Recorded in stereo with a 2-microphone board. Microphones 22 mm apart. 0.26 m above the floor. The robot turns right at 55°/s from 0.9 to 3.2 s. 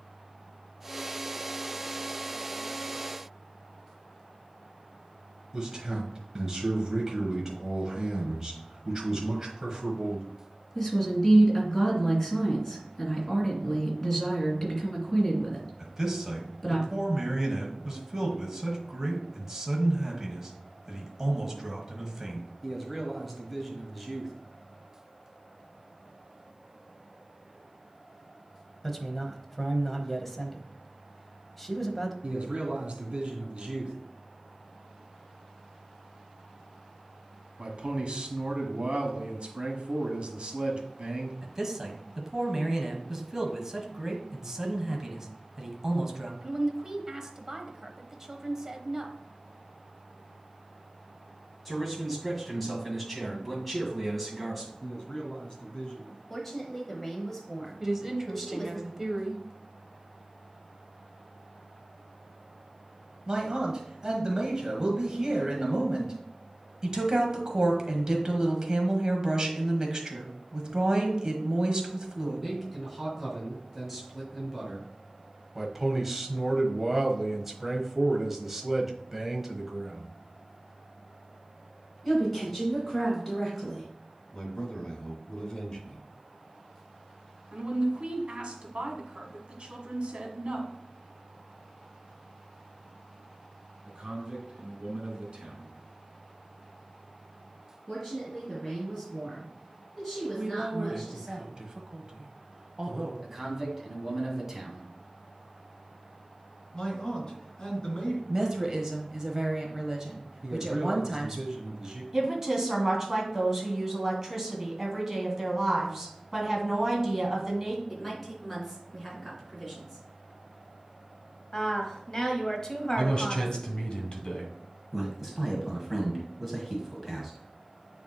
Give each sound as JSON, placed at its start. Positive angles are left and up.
{"t": 5.5, "sound": "a man speaking", "side_deg": -20, "distance_m": 1.2}
{"t": 10.8, "sound": "a woman speaking", "side_deg": 10, "distance_m": 2.5}
{"t": 15.8, "sound": "a man speaking", "side_deg": -20, "distance_m": 1.4}
{"t": 22.6, "sound": "a man speaking", "side_deg": 5, "distance_m": 1.5}
{"t": 28.8, "sound": "a man speaking", "side_deg": 10, "distance_m": 1.0}
{"t": 32.2, "sound": "a man speaking", "side_deg": -55, "distance_m": 2.5}
{"t": 37.6, "sound": "a man speaking", "side_deg": -55, "distance_m": 1.5}
{"t": 41.4, "sound": "a man speaking", "side_deg": -20, "distance_m": 1.3}
{"t": 46.4, "sound": "a woman speaking", "side_deg": -20, "distance_m": 0.9}
{"t": 51.6, "sound": "a man speaking", "side_deg": 5, "distance_m": 1.9}
{"t": 54.8, "sound": "a man speaking", "side_deg": 40, "distance_m": 3.0}
{"t": 56.3, "sound": "a woman speaking", "side_deg": 15, "distance_m": 1.1}
{"t": 57.8, "sound": "a woman speaking", "side_deg": -20, "distance_m": 0.9}
{"t": 63.3, "sound": "a man speaking", "side_deg": -30, "distance_m": 1.3}
{"t": 66.8, "sound": "a woman speaking", "side_deg": -35, "distance_m": 1.3}
{"t": 72.4, "sound": "a man speaking", "side_deg": -5, "distance_m": 3.0}
{"t": 75.5, "sound": "a man speaking", "side_deg": -10, "distance_m": 1.1}
{"t": 82.0, "sound": "a woman speaking", "side_deg": 0, "distance_m": 3.0}
{"t": 84.3, "sound": "a man speaking", "side_deg": 25, "distance_m": 1.5}
{"t": 87.5, "sound": "a woman speaking", "side_deg": -55, "distance_m": 1.6}
{"t": 93.8, "sound": "a man speaking", "side_deg": -40, "distance_m": 2.5}
{"t": 97.9, "sound": "a woman speaking", "side_deg": -5, "distance_m": 3.0}
{"t": 100.4, "sound": "a woman speaking", "side_deg": -35, "distance_m": 1.2}
{"t": 103.2, "sound": "a man speaking", "side_deg": -15, "distance_m": 1.9}
{"t": 106.7, "sound": "a man speaking", "side_deg": 40, "distance_m": 3.0}
{"t": 108.3, "sound": "a woman speaking", "side_deg": -25, "distance_m": 1.3}
{"t": 110.4, "sound": "a man speaking", "side_deg": -25, "distance_m": 0.9}
{"t": 112.1, "sound": "a woman speaking", "side_deg": -15, "distance_m": 2.5}
{"t": 117.9, "sound": "a woman speaking", "side_deg": 5, "distance_m": 3.0}
{"t": 121.5, "sound": "a woman speaking", "side_deg": 25, "distance_m": 1.3}
{"t": 123.0, "sound": "a man speaking", "side_deg": 40, "distance_m": 1.9}
{"t": 124.9, "sound": "a man speaking", "side_deg": -5, "distance_m": 1.4}